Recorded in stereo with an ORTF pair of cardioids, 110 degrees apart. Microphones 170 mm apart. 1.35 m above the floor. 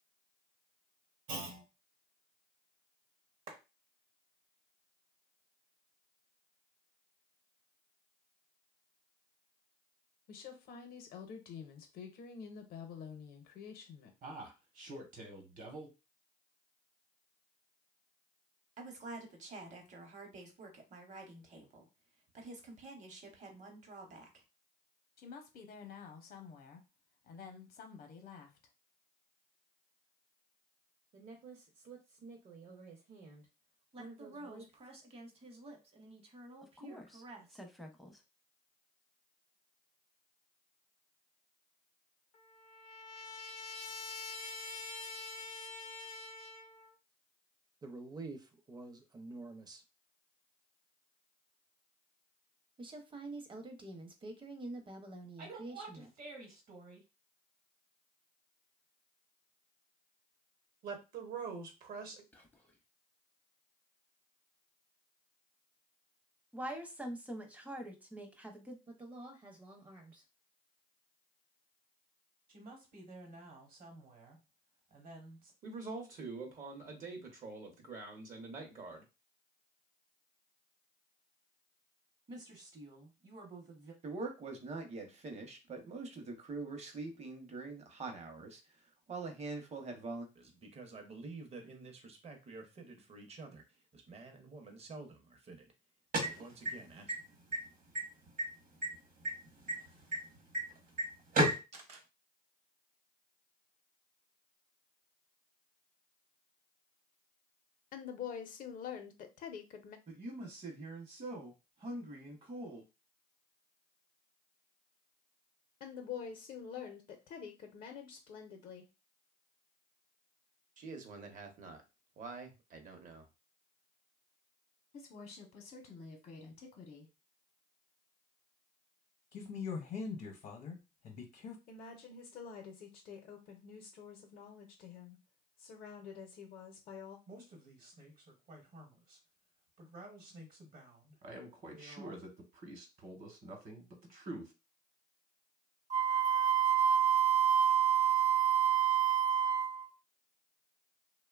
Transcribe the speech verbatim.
We shall find these elder demons figuring in the Babylonian creation myth. Ah, short-tailed devil. I was glad of a chat after a hard day's work at my writing table, but his companionship had one drawback. She must be there now, somewhere, and then somebody laughed. The necklace slipped snickily over his hand. Let the rose lips... press against his lips in an eternal, of pure course, caress, said Freckles. The relief was enormous. We shall find these elder demons figuring in the Babylonian creation myth. I don't want a fairy story. Let the rose press. Why are some so much harder to make have a good... But the law has long arms. She must be there now, somewhere. And then... We resolved to upon a day patrol of the grounds and a night guard. Mister Steele, you are both a vi- The work was not yet finished, but most of the crew were sleeping during the hot hours, while a handful had volunteered. Because I believe that in this respect we are fitted for each other, as man and woman seldom are fitted. Once again, eh? And the boys soon learned that Teddy could ma- But you must sit here and sew, hungry and cold. And the boys soon learned that Teddy could manage splendidly. She is one that hath not. Why, I don't know. His worship was certainly of great antiquity. Give me your hand, dear father, and be careful. Imagine his delight as each day opened new stores of knowledge to him, surrounded as he was by all... Most of these snakes are quite harmless, but rattlesnakes abound. I am quite they sure are... that the priest told us nothing but the truth.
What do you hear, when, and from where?
1.3 s a clunk: 60° right, 1.0 m
3.5 s a clap: 60° right, 1.0 m
10.3 s a woman speaking: 70° left, 0.7 m
14.2 s a man speaking: 55° right, 1.1 m
18.8 s a woman speaking: 50° right, 0.9 m
25.2 s a woman speaking: 65° left, 0.9 m
31.1 s a woman speaking: 50° right, 0.6 m
33.9 s a woman speaking: 40° right, 0.8 m
36.6 s a woman speaking: straight ahead, 0.6 m
42.3 s a trumpet: 55° left, 0.7 m
47.8 s a man speaking: 25° right, 0.5 m
52.8 s a woman speaking: 30° right, 0.6 m
55.4 s a woman speaking: 55° right, 1.0 m
60.8 s a woman speaking: 65° right, 0.9 m
62.3 s whispering: 10° left, 0.5 m
66.5 s a woman speaking: 10° right, 0.6 m
68.9 s a woman speaking: 30° right, 0.6 m
72.5 s a woman speaking: 60° right, 1.0 m
75.6 s a man speaking: 55° right, 0.7 m
82.3 s a woman speaking: 45° right, 0.8 m
84.0 s a man speaking: 40° right, 0.7 m
90.3 s a man speaking: 40° right, 0.6 m
96.1 s an alarm: 60° right, 1.1 m
101.7 s a camera shutter: 40° right, 0.7 m
107.9 s a woman speaking: 55° left, 0.6 m
110.1 s a man speaking: 40° right, 0.8 m
115.8 s a woman speaking: 65° left, 0.6 m
120.8 s a man speaking: 55° right, 0.8 m
124.9 s a woman speaking: 60° left, 0.8 m
129.3 s a man speaking: 65° left, 0.8 m
131.7 s a woman speaking: 65° left, 0.6 m
137.3 s a man speaking: 60° right, 1.0 m
141.2 s a man speaking: 55° right, 1.1 m
145.9 s a flute: 50° right, 0.6 m